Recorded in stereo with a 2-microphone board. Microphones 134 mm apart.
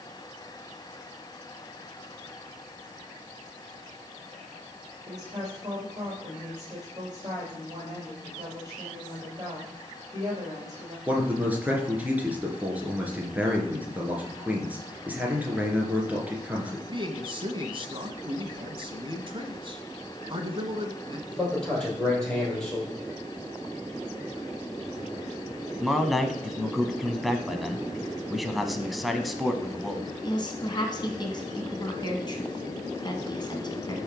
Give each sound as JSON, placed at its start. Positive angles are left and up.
{"t": 5.1, "sound": "a woman speaking", "side_deg": -30, "distance_m": 6.0}
{"t": 11.1, "sound": "a man speaking", "side_deg": -10, "distance_m": 2.5}
{"t": 16.9, "sound": "a man speaking", "side_deg": -40, "distance_m": 1.4}
{"t": 21.3, "sound": "a man speaking", "side_deg": 5, "distance_m": 5.5}
{"t": 25.8, "sound": "a man speaking", "side_deg": 0, "distance_m": 1.0}
{"t": 30.2, "sound": "a woman speaking", "side_deg": 35, "distance_m": 1.7}